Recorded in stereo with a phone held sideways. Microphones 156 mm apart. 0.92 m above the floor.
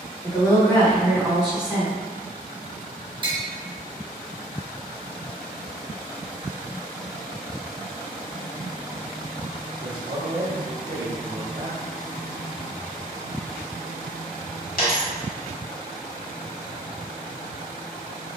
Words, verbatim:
but the little rat heard all she said.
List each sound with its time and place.
0.2 s a woman speaking: 25° left (ahead or behind), 1.6 m; by 2.0 s 10° right (ahead or behind), 2 m
3.2 s tapping: 35° right (ahead or behind), 1.0 m
9.8 s a man speaking: 75° right (ahead or behind), 1.2 m
14.8 s a dropped coin: 65° left (ahead or behind), 1.2 m